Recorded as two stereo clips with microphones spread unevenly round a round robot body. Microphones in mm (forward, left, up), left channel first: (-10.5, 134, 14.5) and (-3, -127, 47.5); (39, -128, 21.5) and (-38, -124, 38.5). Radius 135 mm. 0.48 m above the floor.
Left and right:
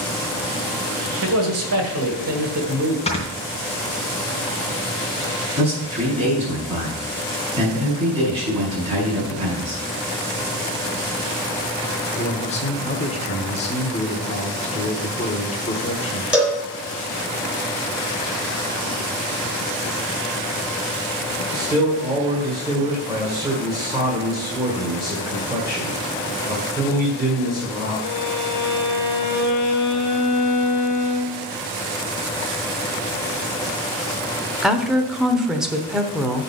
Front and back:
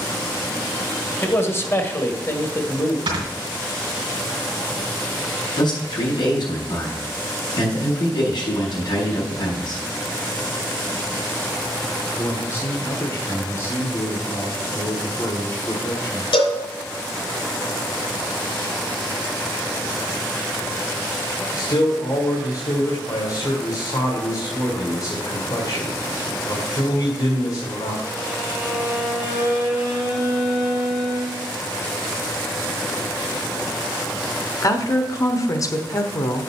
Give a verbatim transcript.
It was especially things that moved. Thus three days went by, and every day she went and tidied up the palace. There were some other trends you would have told the village for protection. Still, all were distinguished by a certain sodden swarthiness of complexion, a filmy dimness of eye. After a conference with Pepperell,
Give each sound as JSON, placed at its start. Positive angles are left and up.
{"t": 1.2, "sound": "a man speaking", "azimuth_deg": -55, "distance_m": 2.0}
{"t": 3.1, "sound": "snoring", "azimuth_deg": 160, "distance_m": 2.5}
{"t": 5.6, "sound": "a man speaking", "azimuth_deg": -20, "distance_m": 4.5}
{"t": 12.2, "sound": "a man speaking", "azimuth_deg": 40, "distance_m": 1.2}
{"t": 16.3, "sound": "a cowbell", "azimuth_deg": -5, "distance_m": 3.5}
{"t": 21.6, "sound": "a man speaking", "azimuth_deg": -10, "distance_m": 2.0}
{"t": 28.0, "sound": "a violin", "azimuth_deg": 90, "distance_m": 0.8}
{"t": 34.6, "sound": "a woman speaking", "azimuth_deg": 5, "distance_m": 1.1}